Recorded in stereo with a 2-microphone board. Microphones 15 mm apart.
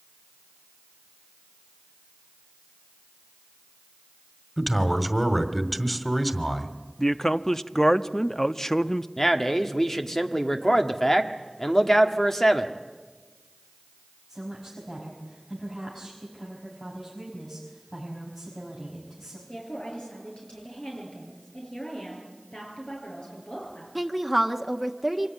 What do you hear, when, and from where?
4.6 s a man speaking: 10° left (ahead or behind), 2.0 m
7.0 s a man speaking: 20° left (ahead or behind), 0.6 m
9.2 s a man speaking: 20° left (ahead or behind), 1.5 m
14.3 s a woman speaking: centre (ahead or behind), 5 m
19.5 s a woman speaking: 80° left, 10 m
23.9 s a woman speaking: centre (ahead or behind), 1.1 m